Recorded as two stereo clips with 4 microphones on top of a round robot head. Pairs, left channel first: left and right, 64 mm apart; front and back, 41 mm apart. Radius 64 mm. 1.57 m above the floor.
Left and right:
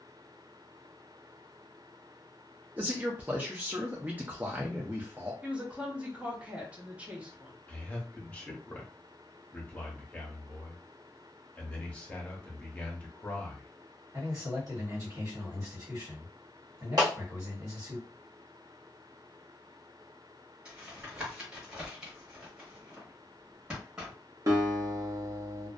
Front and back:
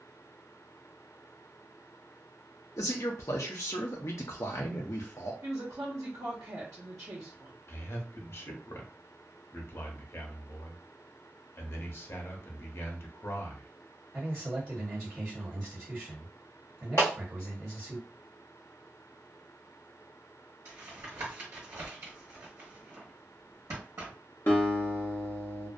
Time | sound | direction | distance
2.8 | a man speaking | 20° right | 0.5 m
5.4 | a woman speaking | 160° right | 0.9 m
7.7 | a man speaking | 20° left | 0.7 m
14.1 | a man speaking | 120° right | 1.2 m
17.0 | a clap | 50° right | 1.1 m
20.6 | tapping | 165° right | 1.2 m
24.5 | a guitar | 45° right | 0.8 m